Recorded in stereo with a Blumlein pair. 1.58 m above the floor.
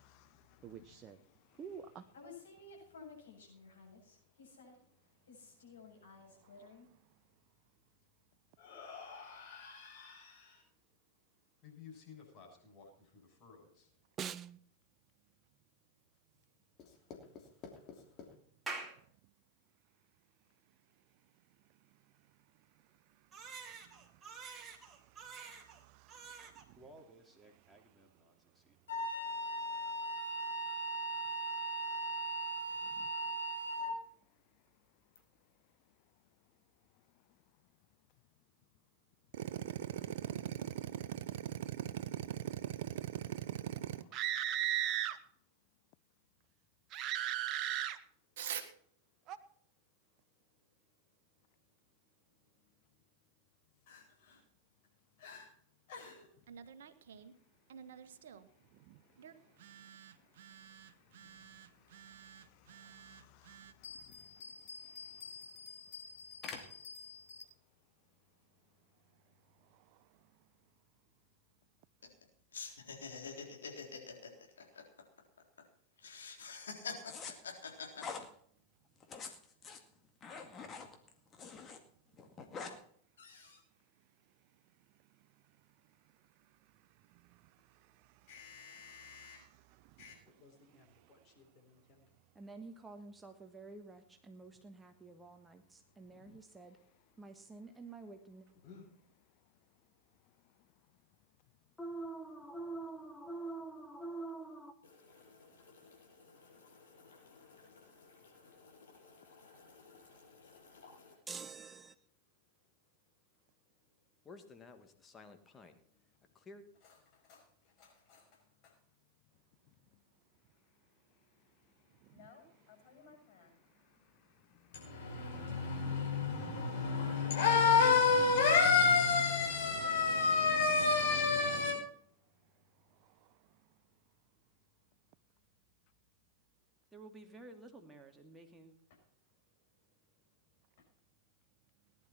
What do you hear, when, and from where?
0.6 s a man speaking: 25° right, 1.0 m
2.1 s a woman speaking: 65° left, 8 m
8.6 s a shout: 45° left, 10 m
11.6 s a man speaking: 35° left, 7 m
14.2 s a snare drum: 25° right, 0.6 m
16.8 s writing: 35° left, 3 m
18.7 s a clap: 5° right, 4 m
23.3 s a baby crying: 20° right, 3 m
26.8 s a man speaking: straight ahead, 3.5 m
28.9 s a flute: 65° left, 4.5 m
35.1 s a ringtone: 55° left, 3 m
39.3 s a drill: 55° right, 0.8 m
44.1 s a scream: 35° right, 1.4 m
48.4 s tearing paper: 55° right, 1.9 m
53.9 s crying: 55° left, 7 m
56.5 s a woman speaking: 60° right, 1.5 m
59.4 s a phone buzzing: 60° right, 0.9 m
63.8 s a bell: 40° left, 8.5 m
66.4 s a door slam: 35° left, 2.5 m
72.0 s laughter: 65° left, 3.5 m
77.1 s a zipper: 25° left, 2 m
83.2 s a cupboard door: 65° left, 5 m
88.3 s an alarm: 50° left, 9.5 m
90.2 s a man speaking: 35° left, 4 m
92.3 s a woman speaking: 10° right, 1.5 m
98.5 s breathing: 45° left, 6.5 m
101.8 s an alarm: 10° left, 1.5 m
104.8 s boiling: 65° left, 7 m
111.3 s a chime: 15° right, 1.0 m
114.2 s a man speaking: 20° left, 2 m
116.7 s cutlery clinking: 40° left, 6 m
122.1 s a woman speaking: 45° left, 10 m
124.7 s a siren: 55° left, 5.5 m
136.9 s a woman speaking: 5° right, 2.5 m
138.9 s a drawer: 55° left, 5 m